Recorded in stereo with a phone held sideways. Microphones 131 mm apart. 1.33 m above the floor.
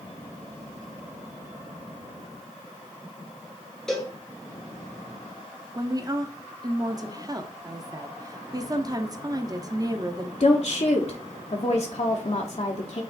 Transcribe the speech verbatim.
When we are in want of help, I said, we sometimes find it nearer than... Don't shoot! A voice called from outside the cave.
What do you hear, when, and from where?
3.9 s a cowbell: 5° left (ahead or behind), 1.0 m
5.8 s a woman speaking: 30° right (ahead or behind), 0.6 m
10.4 s a woman speaking: 55° left (ahead or behind), 0.7 m